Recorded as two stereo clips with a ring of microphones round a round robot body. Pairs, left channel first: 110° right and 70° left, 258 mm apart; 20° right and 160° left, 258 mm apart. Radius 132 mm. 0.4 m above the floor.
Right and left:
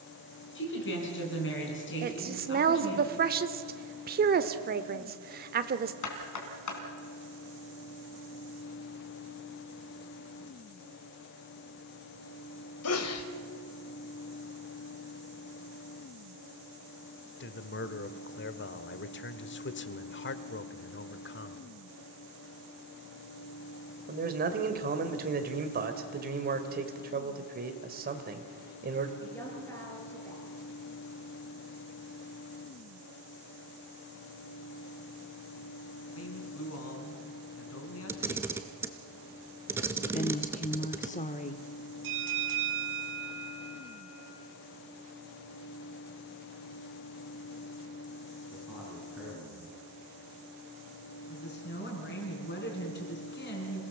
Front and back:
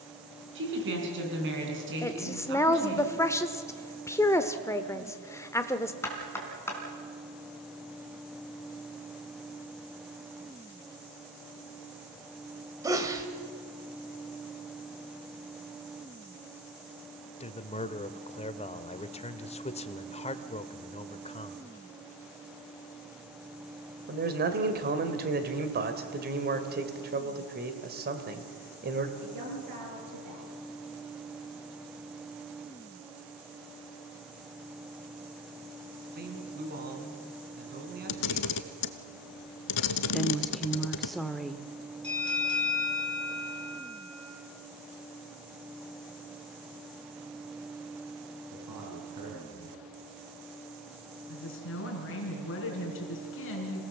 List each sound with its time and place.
0.6 s a woman speaking: 155° right, 5.5 m
2.0 s a woman speaking: 50° left, 0.9 m
6.0 s knocking: 105° right, 4 m
12.8 s a sneeze: 125° right, 1.7 m
17.4 s a man speaking: 80° right, 1.1 m
24.1 s a man speaking: 115° left, 2 m
29.2 s a woman speaking: 165° left, 6.5 m
36.1 s a man speaking: 150° right, 3.5 m
38.1 s a camera shutter: 15° right, 1.0 m
40.1 s a woman speaking: 110° right, 0.9 m
42.0 s a bell: 65° left, 5 m
48.5 s a man speaking: 155° left, 4.5 m
51.3 s a woman speaking: 65° right, 5.5 m